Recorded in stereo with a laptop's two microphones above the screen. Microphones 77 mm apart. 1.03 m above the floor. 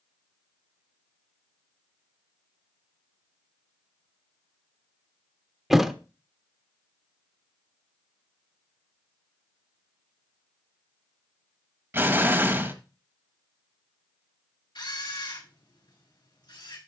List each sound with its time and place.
5.7 s a thud: 5° right (ahead or behind), 0.8 m
11.9 s an explosion: 30° right (ahead or behind), 1.2 m
14.8 s a camera shutter: 80° left, 6 m